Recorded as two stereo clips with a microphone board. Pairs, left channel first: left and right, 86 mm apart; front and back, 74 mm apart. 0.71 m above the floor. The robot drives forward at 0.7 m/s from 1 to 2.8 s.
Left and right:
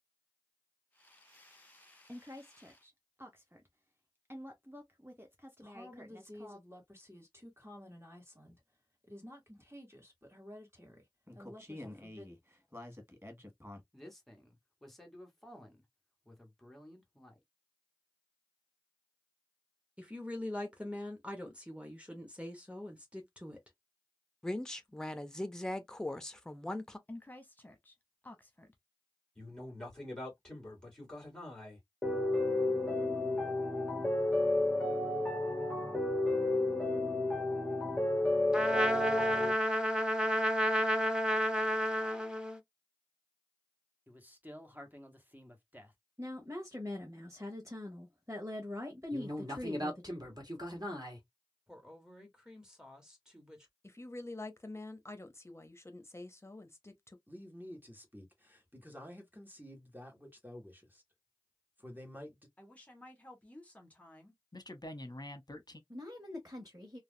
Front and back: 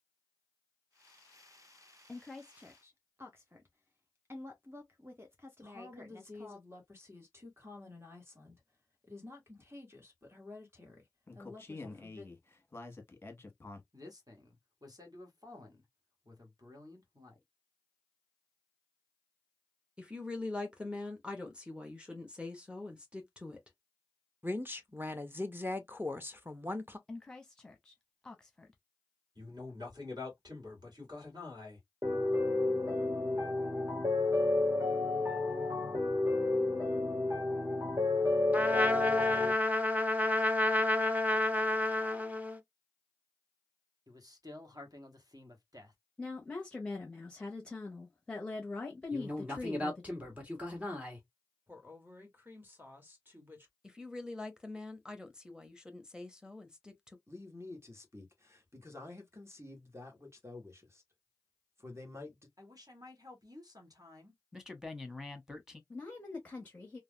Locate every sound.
2.1 s a woman speaking: 60° right, 0.6 m; by 6.6 s 140° right, 0.6 m
5.6 s a woman speaking: 140° right, 1.3 m
11.3 s a man speaking: 45° right, 1.0 m
13.9 s a man speaking: 175° left, 1.1 m
20.0 s a woman speaking: 135° right, 0.7 m
24.4 s a woman speaking: 165° left, 0.5 m
27.1 s a woman speaking: 70° left, 0.7 m
29.4 s a man speaking: 170° left, 1.9 m
32.0 s a piano: 165° left, 1.4 m
38.5 s a trumpet: 150° right, 0.5 m
44.1 s a man speaking: 155° right, 0.9 m
46.2 s a woman speaking: 70° right, 0.9 m
49.1 s a man speaking: 110° right, 1.6 m
51.7 s a woman speaking: 165° right, 1.1 m
53.8 s a woman speaking: 110° left, 0.6 m
57.3 s a man speaking: 150° right, 1.0 m
62.6 s a woman speaking: 160° left, 1.0 m
64.5 s a man speaking: 100° left, 0.8 m
65.9 s a woman speaking: 65° right, 0.9 m